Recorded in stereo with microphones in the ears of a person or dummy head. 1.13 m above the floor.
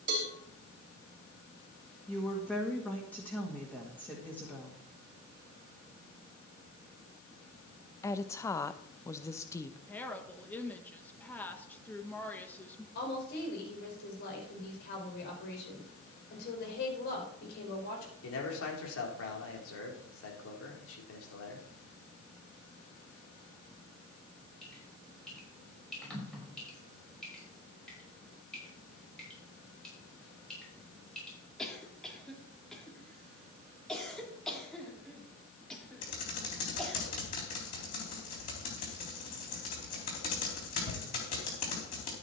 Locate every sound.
0.1 s a cowbell: 60° right (ahead or behind), 3 m
2.1 s a woman speaking: 5° left (ahead or behind), 1.8 m
8.0 s a woman speaking: 15° left (ahead or behind), 0.7 m
9.9 s a woman speaking: 10° left (ahead or behind), 1.5 m
12.9 s a woman speaking: 65° left (ahead or behind), 5.5 m
18.2 s a man speaking: 80° left, 3.5 m
24.6 s dripping: 5° left (ahead or behind), 6 m
31.6 s a cough: 5° left (ahead or behind), 3.5 m
36.0 s typing on a keyboard: 45° left (ahead or behind), 3.5 m